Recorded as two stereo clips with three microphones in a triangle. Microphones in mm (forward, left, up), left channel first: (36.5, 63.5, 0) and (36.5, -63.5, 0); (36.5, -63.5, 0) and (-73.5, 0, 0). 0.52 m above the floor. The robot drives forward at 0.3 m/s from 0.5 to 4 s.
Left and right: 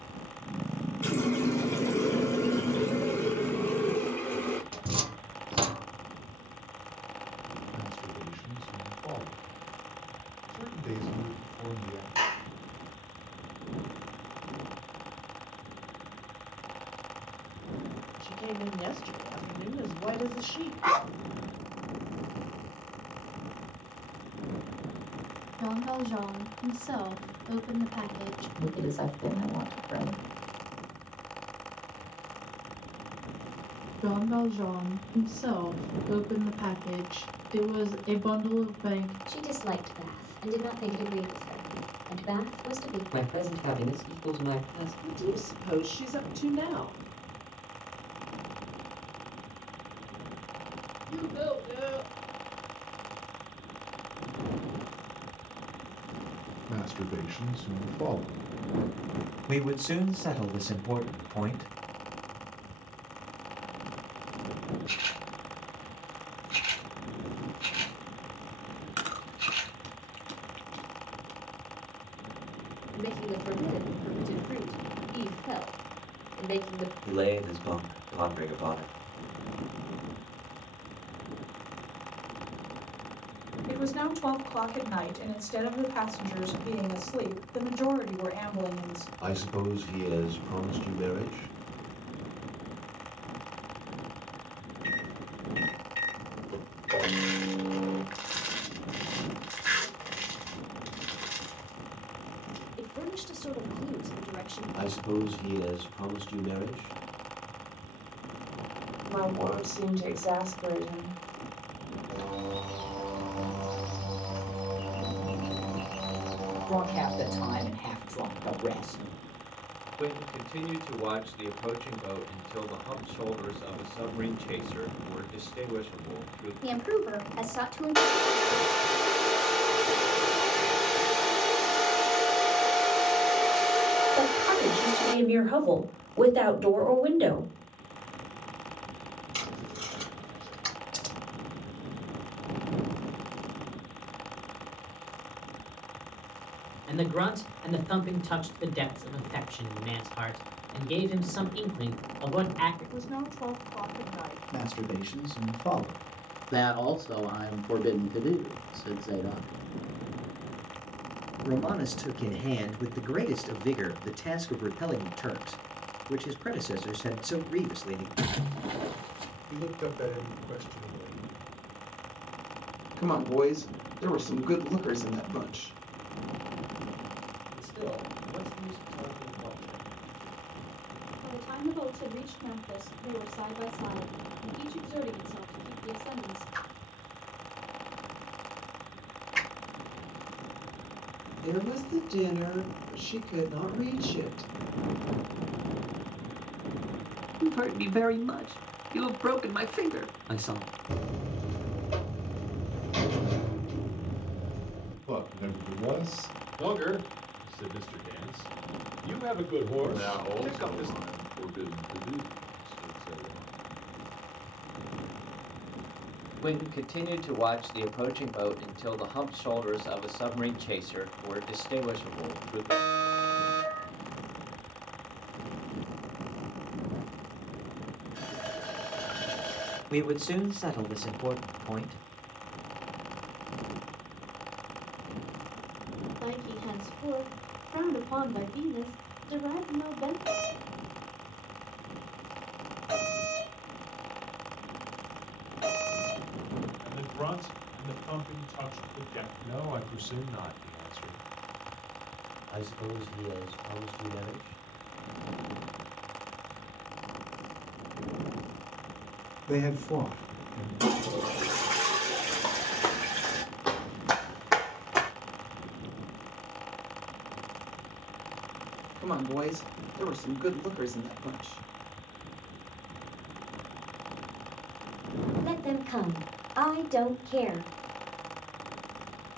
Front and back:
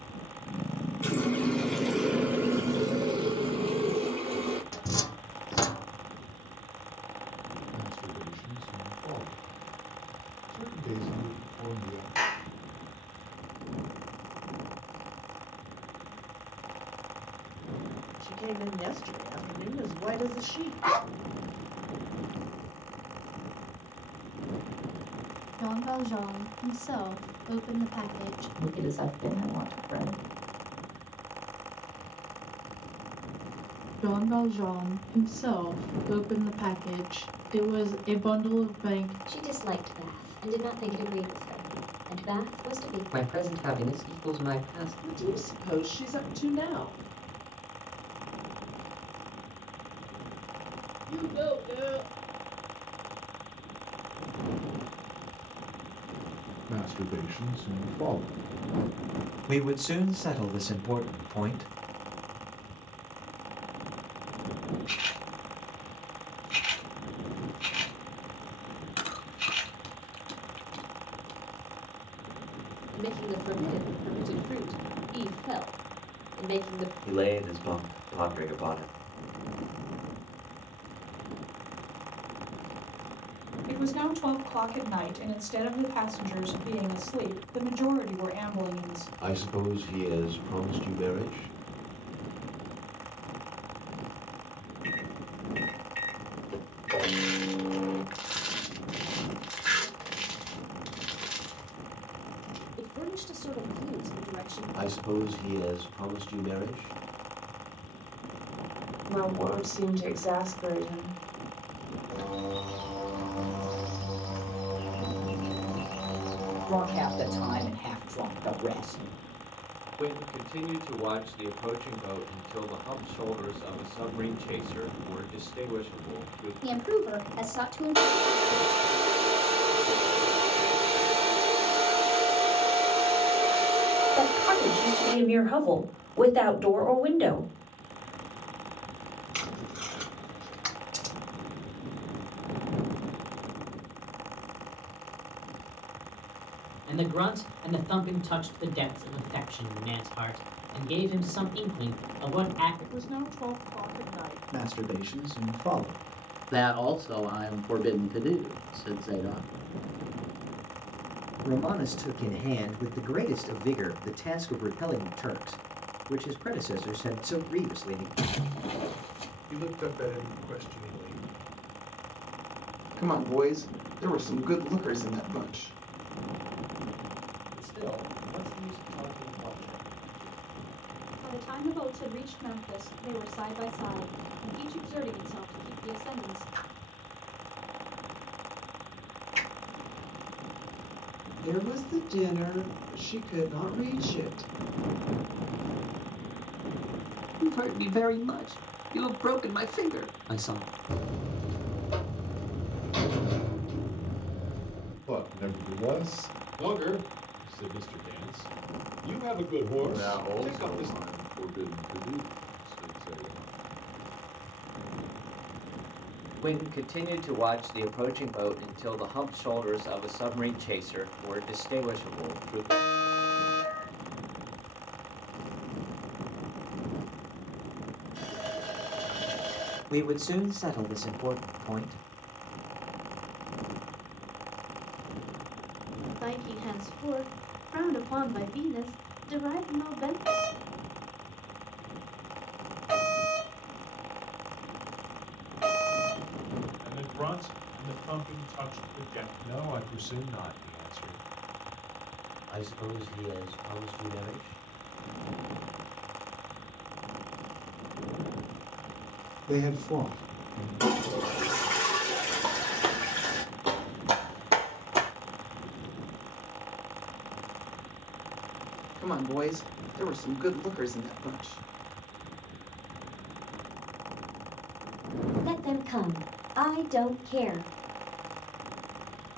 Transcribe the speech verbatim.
Constellations may follow. Certain days may form the others. She came in yesterday afternoon as white as a sheet. Jean Valjean himself opened the package. It is a thing I want to pray. Jean Valjean himself opened the package. It was a bundle of bank. She disliked Bath and did not think it agreed with her. And Bath was to be... My present happiness equals my past. What do you suppose she's up to now? You go, girl. Masturbation soon follow. We would soon settle this important point. In making the forbidden fermented fruit, Eve fell. In making the... He lay in his bunk, pondering upon it. It was now twelve o'clock at night, and instead of the passengers being asleep, the majority were ambling in the... I suppose he has promised you marriage? It furnished a sort of clue to the direction... I suppose he has promised you marriage? My words seemed to exasperate him. Drunk half the time and half drunk the rest. Quinn continued to watch the approaching boat until the humped shoulders of a submarine chaser were distinguishable through... The improver has sought to improve... That cottage used to be a mere hovel, without door or window. And the grunt and the thumping touched the depths of affection in the man's heart and gave him some inkling of what act... It was now twelve o'clock at night. Masturbation soon followed. That also I am forbidden to do, said Zadok. Romanus took in hand with the greatest of vigor the task of repelling the Turks, which his predecessors had so grievously neglected. He looked up at him questioningly. Come on, boys. There were some good lookers in that bunch. Still, what's the use of talking in public? By the time the boats had reached Memphis, they were side by side, and each exerting itself to keep the ascendance. There was the dinner. She could not reach it. You've hurt me very much. You have broken my finger, I sobbed. But nevertheless... Bunker, said Mister Dance, you have a good horse. Now also Take up this... I'm forbidden to do, said Zadok. Quinn continued to watch the approaching boat until the humped shoulders of a submarine chaser were distinguishable through the... We would soon settle this important point. Viking henceforth, frowned upon by Venus, derived no benefit. And the grunt and the thumping touched the depth. No, I presume not, he answered. I suppose he has promised you marriage? They had fought. Come on, boys. There were some good lookers in that bunch. Let them come. I don't care.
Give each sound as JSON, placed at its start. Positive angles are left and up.
{"t": 1.0, "sound": "a running tap", "azimuth_deg": 30, "distance_m": 0.6}
{"t": 4.7, "sound": "a cupboard door", "azimuth_deg": -80, "distance_m": 0.5}
{"t": 7.7, "sound": "a man speaking", "azimuth_deg": -175, "distance_m": 1.8}
{"t": 12.2, "sound": "a clap", "azimuth_deg": -125, "distance_m": 2.5}
{"t": 18.2, "sound": "a woman speaking", "azimuth_deg": 110, "distance_m": 0.8}
{"t": 20.8, "sound": "a zipper", "azimuth_deg": -75, "distance_m": 1.3}
{"t": 25.6, "sound": "a woman speaking", "azimuth_deg": -70, "distance_m": 0.9}
{"t": 28.6, "sound": "a woman speaking", "azimuth_deg": 150, "distance_m": 2.5}
{"t": 34.0, "sound": "a woman speaking", "azimuth_deg": -115, "distance_m": 1.1}
{"t": 39.3, "sound": "a woman speaking", "azimuth_deg": 130, "distance_m": 1.4}
{"t": 43.1, "sound": "a man speaking", "azimuth_deg": 100, "distance_m": 1.3}
{"t": 45.0, "sound": "a woman speaking", "azimuth_deg": -75, "distance_m": 1.1}
{"t": 51.1, "sound": "a child speaking", "azimuth_deg": 165, "distance_m": 1.7}
{"t": 56.7, "sound": "a man speaking", "azimuth_deg": -165, "distance_m": 0.6}
{"t": 59.5, "sound": "a man speaking", "azimuth_deg": -125, "distance_m": 1.0}
{"t": 64.9, "sound": "a camera shutter", "azimuth_deg": -125, "distance_m": 3.0}
{"t": 69.0, "sound": "chewing", "azimuth_deg": -70, "distance_m": 0.8}
{"t": 72.9, "sound": "a woman speaking", "azimuth_deg": 155, "distance_m": 1.3}
{"t": 77.0, "sound": "a man speaking", "azimuth_deg": -105, "distance_m": 1.4}
{"t": 83.7, "sound": "a woman speaking", "azimuth_deg": 155, "distance_m": 1.8}
{"t": 89.2, "sound": "a man speaking", "azimuth_deg": -140, "distance_m": 1.5}
{"t": 94.8, "sound": "a microwave", "azimuth_deg": -130, "distance_m": 1.5}
{"t": 97.0, "sound": "crushing", "azimuth_deg": -135, "distance_m": 0.9}
{"t": 102.8, "sound": "a woman speaking", "azimuth_deg": 180, "distance_m": 1.0}
{"t": 104.7, "sound": "a man speaking", "azimuth_deg": 110, "distance_m": 1.4}
{"t": 109.1, "sound": "a woman speaking", "azimuth_deg": -120, "distance_m": 2.5}
{"t": 112.1, "sound": "a bird", "azimuth_deg": -130, "distance_m": 2.0}
{"t": 116.7, "sound": "a man speaking", "azimuth_deg": 165, "distance_m": 1.6}
{"t": 120.0, "sound": "a man speaking", "azimuth_deg": -150, "distance_m": 1.4}
{"t": 126.6, "sound": "a woman speaking", "azimuth_deg": -165, "distance_m": 1.3}
{"t": 128.0, "sound": "a hair dryer", "azimuth_deg": 180, "distance_m": 0.7}
{"t": 134.2, "sound": "a woman speaking", "azimuth_deg": -130, "distance_m": 2.5}
{"t": 139.3, "sound": "tape being pulled", "azimuth_deg": -130, "distance_m": 1.7}
{"t": 140.9, "sound": "scissors", "azimuth_deg": 140, "distance_m": 1.8}
{"t": 146.9, "sound": "a man speaking", "azimuth_deg": 175, "distance_m": 2.0}
{"t": 152.8, "sound": "a woman speaking", "azimuth_deg": 135, "distance_m": 1.0}
{"t": 154.5, "sound": "a man speaking", "azimuth_deg": 120, "distance_m": 1.0}
{"t": 156.5, "sound": "a man speaking", "azimuth_deg": 75, "distance_m": 1.1}
{"t": 161.4, "sound": "a man speaking", "azimuth_deg": 5, "distance_m": 0.9}
{"t": 168.2, "sound": "a splash", "azimuth_deg": -50, "distance_m": 0.6}
{"t": 169.5, "sound": "a man speaking", "azimuth_deg": -135, "distance_m": 1.4}
{"t": 173.0, "sound": "a woman speaking", "azimuth_deg": 85, "distance_m": 1.2}
{"t": 177.5, "sound": "a man speaking", "azimuth_deg": -140, "distance_m": 2.5}
{"t": 181.2, "sound": "a woman speaking", "azimuth_deg": -120, "distance_m": 1.0}
{"t": 186.6, "sound": "a whoosh", "azimuth_deg": 180, "distance_m": 0.8}
{"t": 191.4, "sound": "a woman speaking", "azimuth_deg": -80, "distance_m": 1.8}
{"t": 197.4, "sound": "a man speaking", "azimuth_deg": -25, "distance_m": 0.7}
{"t": 200.9, "sound": "a buzzer", "azimuth_deg": -75, "distance_m": 1.8}
{"t": 205.1, "sound": "a man speaking", "azimuth_deg": -90, "distance_m": 1.4}
{"t": 206.6, "sound": "a man speaking", "azimuth_deg": -165, "distance_m": 1.9}
{"t": 209.9, "sound": "a man speaking", "azimuth_deg": 170, "distance_m": 1.1}
{"t": 216.4, "sound": "a man speaking", "azimuth_deg": 105, "distance_m": 0.7}
{"t": 222.7, "sound": "an alarm", "azimuth_deg": 160, "distance_m": 2.5}
{"t": 228.2, "sound": "a running tap", "azimuth_deg": 170, "distance_m": 1.6}
{"t": 229.9, "sound": "a man speaking", "azimuth_deg": -165, "distance_m": 0.8}
{"t": 236.2, "sound": "a woman speaking", "azimuth_deg": -125, "distance_m": 1.2}
{"t": 240.2, "sound": "a doorbell", "azimuth_deg": -125, "distance_m": 3.0}
{"t": 246.8, "sound": "a man speaking", "azimuth_deg": 120, "distance_m": 1.4}
{"t": 249.4, "sound": "a man speaking", "azimuth_deg": -70, "distance_m": 0.9}
{"t": 252.5, "sound": "a man speaking", "azimuth_deg": -130, "distance_m": 2.5}
{"t": 259.5, "sound": "a man speaking", "azimuth_deg": 145, "distance_m": 0.9}
{"t": 260.8, "sound": "a toilet flushing", "azimuth_deg": -100, "distance_m": 1.4}
{"t": 262.4, "sound": "footsteps", "azimuth_deg": 120, "distance_m": 0.7}
{"t": 269.0, "sound": "a woman speaking", "azimuth_deg": -115, "distance_m": 1.5}
{"t": 275.4, "sound": "a woman speaking", "azimuth_deg": -160, "distance_m": 1.7}